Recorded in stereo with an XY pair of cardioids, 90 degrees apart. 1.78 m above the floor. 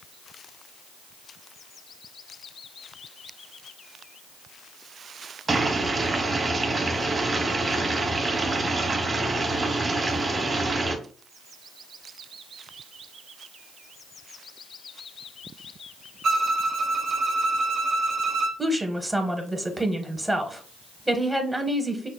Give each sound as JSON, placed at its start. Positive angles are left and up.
{"t": 5.5, "sound": "boiling", "azimuth_deg": -30, "distance_m": 1.2}
{"t": 16.2, "sound": "a violin", "azimuth_deg": -55, "distance_m": 0.8}
{"t": 18.6, "sound": "a woman speaking", "azimuth_deg": -10, "distance_m": 0.8}